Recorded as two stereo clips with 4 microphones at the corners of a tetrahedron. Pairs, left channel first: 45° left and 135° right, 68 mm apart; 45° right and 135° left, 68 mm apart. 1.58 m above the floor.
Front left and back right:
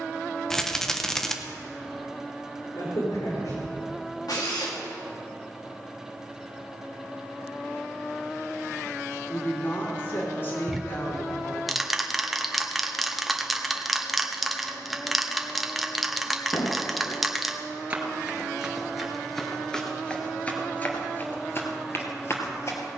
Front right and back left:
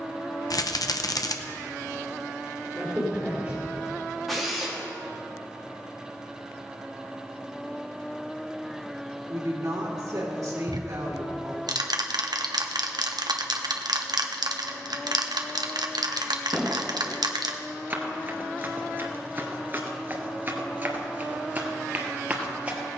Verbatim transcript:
We do not set the same value on art.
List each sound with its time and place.
0.5 s a rattle: 35° right, 0.9 m
2.7 s a crack: 60° left, 5 m
4.3 s a drill: 45° left, 3 m
9.3 s a woman speaking: 95° left, 2.5 m
10.7 s ticking: 135° left, 1.0 m
16.5 s an explosion: 40° left, 1.0 m
17.9 s running footsteps: 170° left, 1.9 m; by 22.8 s 70° left, 2.5 m